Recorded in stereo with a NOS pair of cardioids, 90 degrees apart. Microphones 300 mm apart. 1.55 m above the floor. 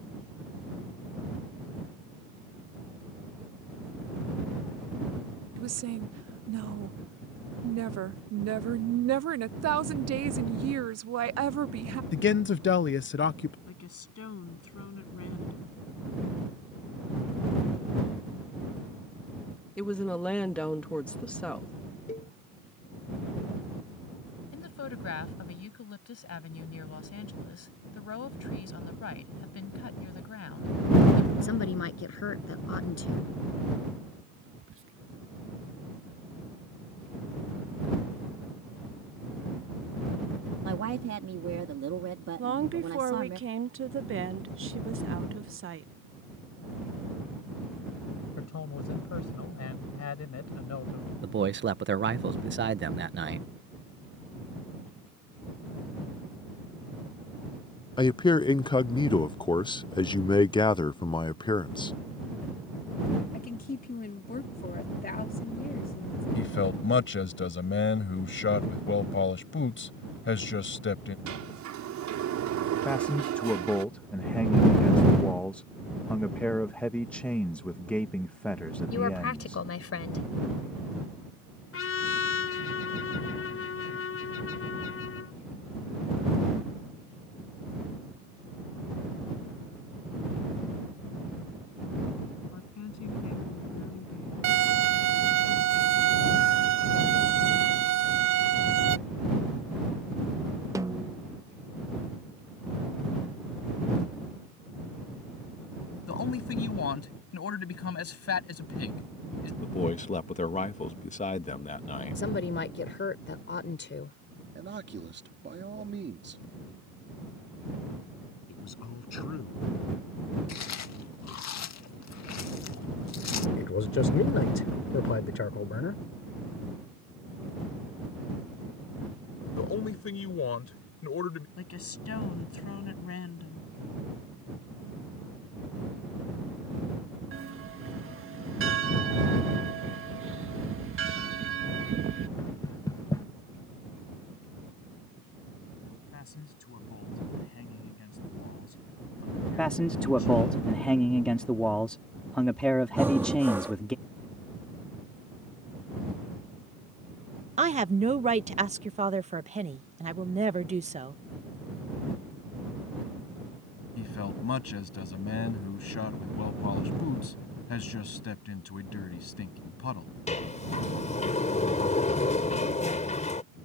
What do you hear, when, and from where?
5.6 s a woman speaking: 55° right
12.1 s a man speaking: 40° left
13.7 s a woman speaking: 50° left
19.8 s a woman speaking: 5° left
22.1 s a cowbell: 25° left
24.5 s a woman speaking: 55° left
31.4 s a woman speaking: 55° left
34.6 s whispering: 45° right
40.6 s a woman speaking: 60° right
42.4 s a woman speaking: 45° right
48.4 s a man speaking: 55° left
51.2 s a man speaking: 40° right
58.0 s a man speaking: 15° left
63.3 s a woman speaking: 30° left
66.3 s a man speaking: 40° left
71.3 s a sliding door: 65° right
72.8 s a man speaking: 5° left
78.9 s a woman speaking: 50° left
81.7 s a trumpet: 45° left
92.5 s a woman speaking: 60° left
94.4 s a violin: 70° right
100.8 s a snare drum: 10° right
106.1 s a man speaking: 50° left
109.6 s a man speaking: 25° left
112.2 s a woman speaking: 40° left
114.5 s a man speaking: 35° right
118.5 s a man speaking: 60° left
120.5 s chewing: 60° left
123.6 s a man speaking: 45° left
129.6 s a man speaking: 50° left
131.6 s a woman speaking: 50° left
137.3 s a bell: 45° right
142.4 s knocking: 10° left
146.1 s a man speaking: 50° left
149.6 s a man speaking: 5° left
152.9 s breathing: 5° right
157.6 s a woman speaking: 25° right
164.0 s a man speaking: 50° left
170.3 s a sliding door: 25° left